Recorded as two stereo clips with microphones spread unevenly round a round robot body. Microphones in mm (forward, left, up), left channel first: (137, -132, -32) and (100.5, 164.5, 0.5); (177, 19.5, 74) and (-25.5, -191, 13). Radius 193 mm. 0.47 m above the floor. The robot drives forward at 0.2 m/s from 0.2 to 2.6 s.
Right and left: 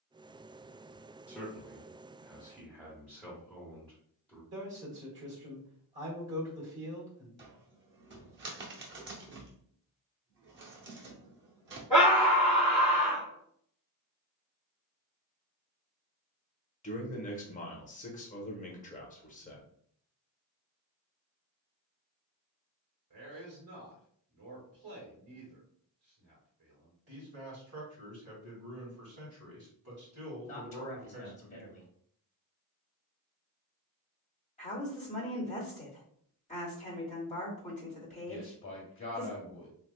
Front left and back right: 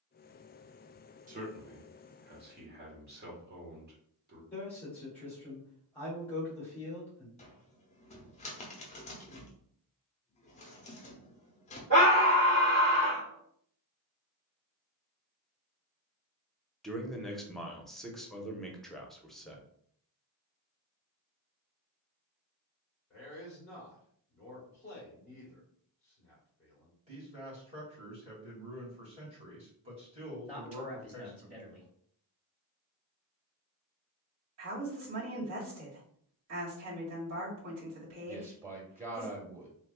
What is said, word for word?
Certainly, as he had himself owned, the "There," said Sir Tristram, "I will go to the field and During the next mile six other mink traps were set. "There is not, nor play neither," snapped Phelan. These vast structures have been ruined for centuries, but still Stop dwarf the his nuts, Betterly. How is this money invested? Asked Henry Dunbar, pointing to the page. Yes, by God His I would.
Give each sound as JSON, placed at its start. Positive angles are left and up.
{"t": 1.3, "sound": "a man speaking", "azimuth_deg": -155, "distance_m": 0.9}
{"t": 4.5, "sound": "a man speaking", "azimuth_deg": 145, "distance_m": 1.4}
{"t": 7.4, "sound": "a cupboard door", "azimuth_deg": 115, "distance_m": 0.5}
{"t": 11.9, "sound": "a scream", "azimuth_deg": -155, "distance_m": 1.8}
{"t": 16.8, "sound": "a man speaking", "azimuth_deg": -60, "distance_m": 0.8}
{"t": 23.1, "sound": "a man speaking", "azimuth_deg": 140, "distance_m": 2.0}
{"t": 27.1, "sound": "a man speaking", "azimuth_deg": 160, "distance_m": 1.7}
{"t": 30.5, "sound": "a man speaking", "azimuth_deg": -60, "distance_m": 1.1}
{"t": 34.6, "sound": "a woman speaking", "azimuth_deg": -150, "distance_m": 1.9}
{"t": 38.3, "sound": "a man speaking", "azimuth_deg": -80, "distance_m": 1.4}